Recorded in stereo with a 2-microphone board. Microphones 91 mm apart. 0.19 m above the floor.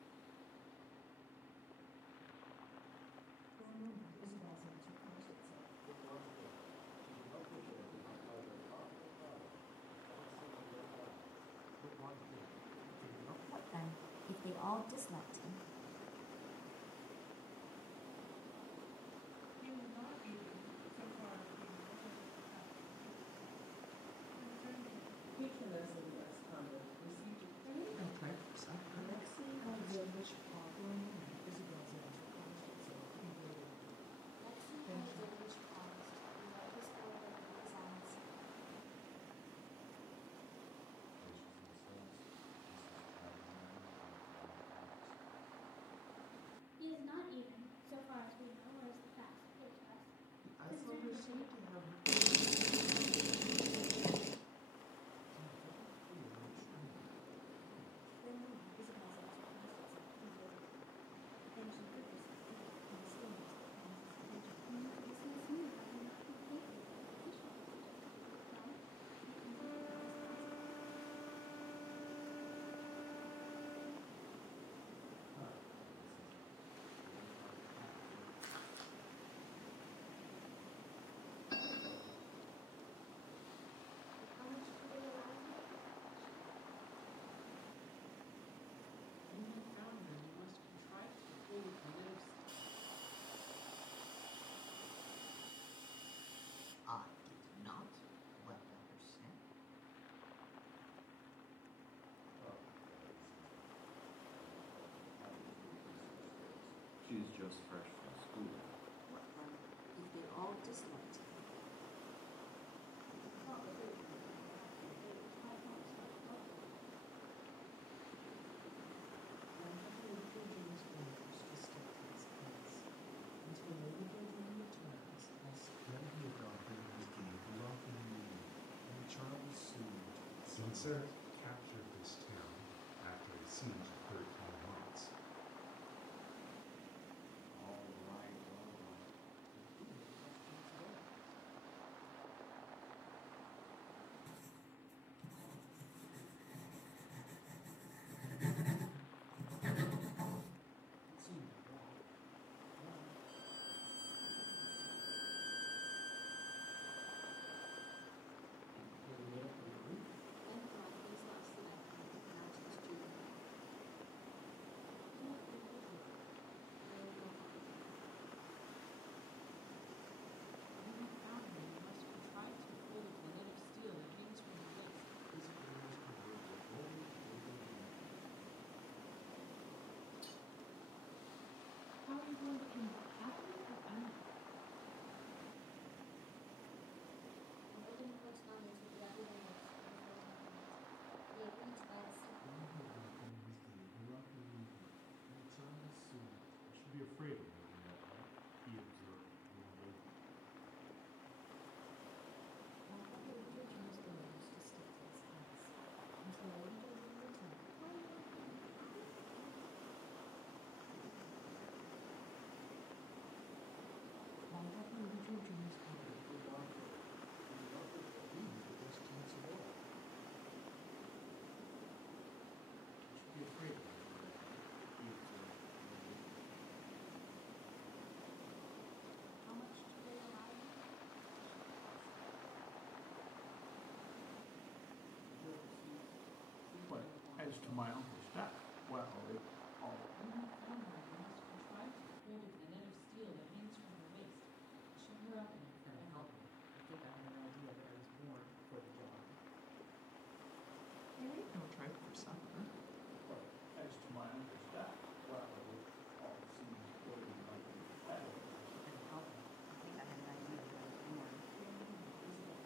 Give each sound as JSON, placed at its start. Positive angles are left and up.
{"t": 3.6, "sound": "a woman speaking", "side_deg": -70, "distance_m": 4.0}
{"t": 5.8, "sound": "a man speaking", "side_deg": 0, "distance_m": 5.0}
{"t": 11.8, "sound": "a man speaking", "side_deg": -30, "distance_m": 1.2}
{"t": 13.5, "sound": "a woman speaking", "side_deg": 25, "distance_m": 1.0}
{"t": 19.6, "sound": "a woman speaking", "side_deg": -20, "distance_m": 4.0}
{"t": 25.2, "sound": "a woman speaking", "side_deg": -75, "distance_m": 5.0}
{"t": 27.6, "sound": "a woman speaking", "side_deg": -40, "distance_m": 1.9}
{"t": 29.0, "sound": "a woman speaking", "side_deg": -50, "distance_m": 3.0}
{"t": 30.8, "sound": "a woman speaking", "side_deg": -45, "distance_m": 2.5}
{"t": 34.4, "sound": "a woman speaking", "side_deg": -45, "distance_m": 1.9}
{"t": 41.2, "sound": "a man speaking", "side_deg": 35, "distance_m": 5.0}
{"t": 46.8, "sound": "a woman speaking", "side_deg": -40, "distance_m": 3.5}
{"t": 50.4, "sound": "a woman speaking", "side_deg": -50, "distance_m": 2.5}
{"t": 52.1, "sound": "frying", "side_deg": 30, "distance_m": 0.8}
{"t": 55.3, "sound": "a man speaking", "side_deg": -45, "distance_m": 1.7}
{"t": 58.2, "sound": "a woman speaking", "side_deg": 30, "distance_m": 3.0}
{"t": 64.6, "sound": "a woman speaking", "side_deg": 50, "distance_m": 1.8}
{"t": 69.5, "sound": "a flute", "side_deg": 35, "distance_m": 1.0}
{"t": 75.3, "sound": "a man speaking", "side_deg": -50, "distance_m": 3.0}
{"t": 78.4, "sound": "crumpling", "side_deg": -25, "distance_m": 2.5}
{"t": 81.5, "sound": "a bell", "side_deg": 45, "distance_m": 1.1}
{"t": 84.2, "sound": "a woman speaking", "side_deg": -5, "distance_m": 2.0}
{"t": 89.3, "sound": "a woman speaking", "side_deg": 45, "distance_m": 3.0}
{"t": 92.5, "sound": "a hair dryer", "side_deg": -60, "distance_m": 1.0}
{"t": 96.8, "sound": "a man speaking", "side_deg": 15, "distance_m": 2.0}
{"t": 102.4, "sound": "a man speaking", "side_deg": -65, "distance_m": 6.0}
{"t": 107.0, "sound": "a man speaking", "side_deg": -20, "distance_m": 2.0}
{"t": 109.1, "sound": "a woman speaking", "side_deg": 40, "distance_m": 1.4}
{"t": 113.3, "sound": "a woman speaking", "side_deg": 45, "distance_m": 2.5}
{"t": 119.6, "sound": "a woman speaking", "side_deg": 40, "distance_m": 3.0}
{"t": 125.8, "sound": "a man speaking", "side_deg": -10, "distance_m": 2.5}
{"t": 130.6, "sound": "a man speaking", "side_deg": 45, "distance_m": 1.6}
{"t": 137.5, "sound": "a man speaking", "side_deg": 25, "distance_m": 1.5}
{"t": 139.8, "sound": "a man speaking", "side_deg": -25, "distance_m": 2.5}
{"t": 144.3, "sound": "writing", "side_deg": 0, "distance_m": 2.5}
{"t": 151.1, "sound": "a man speaking", "side_deg": -10, "distance_m": 3.0}
{"t": 153.3, "sound": "a violin", "side_deg": 55, "distance_m": 2.5}
{"t": 158.7, "sound": "a woman speaking", "side_deg": -60, "distance_m": 4.0}
{"t": 160.5, "sound": "a woman speaking", "side_deg": 45, "distance_m": 2.5}
{"t": 165.2, "sound": "a woman speaking", "side_deg": 0, "distance_m": 3.0}
{"t": 170.8, "sound": "a woman speaking", "side_deg": -50, "distance_m": 1.6}
{"t": 175.3, "sound": "a man speaking", "side_deg": 40, "distance_m": 2.5}
{"t": 180.2, "sound": "cutlery clinking", "side_deg": -20, "distance_m": 4.0}
{"t": 182.1, "sound": "a woman speaking", "side_deg": 0, "distance_m": 5.0}
{"t": 187.7, "sound": "a woman speaking", "side_deg": -60, "distance_m": 3.0}
{"t": 192.4, "sound": "a man speaking", "side_deg": -40, "distance_m": 1.9}
{"t": 196.7, "sound": "a man speaking", "side_deg": -25, "distance_m": 1.4}
{"t": 202.9, "sound": "a woman speaking", "side_deg": -50, "distance_m": 2.5}
{"t": 207.8, "sound": "a woman speaking", "side_deg": 30, "distance_m": 4.5}
{"t": 214.5, "sound": "a woman speaking", "side_deg": 30, "distance_m": 1.3}
{"t": 216.3, "sound": "a man speaking", "side_deg": -75, "distance_m": 5.5}
{"t": 218.3, "sound": "a man speaking", "side_deg": -60, "distance_m": 2.5}
{"t": 223.1, "sound": "a man speaking", "side_deg": 30, "distance_m": 1.1}
{"t": 229.2, "sound": "a woman speaking", "side_deg": 20, "distance_m": 1.4}
{"t": 235.3, "sound": "a man speaking", "side_deg": -50, "distance_m": 3.5}
{"t": 236.9, "sound": "a man speaking", "side_deg": 20, "distance_m": 1.2}
{"t": 240.1, "sound": "a woman speaking", "side_deg": -50, "distance_m": 5.5}
{"t": 245.8, "sound": "a woman speaking", "side_deg": -50, "distance_m": 2.0}
{"t": 251.2, "sound": "a woman speaking", "side_deg": -5, "distance_m": 1.3}
{"t": 253.3, "sound": "a man speaking", "side_deg": -40, "distance_m": 5.0}
{"t": 258.9, "sound": "a woman speaking", "side_deg": -20, "distance_m": 1.1}
{"t": 261.6, "sound": "a woman speaking", "side_deg": -55, "distance_m": 5.5}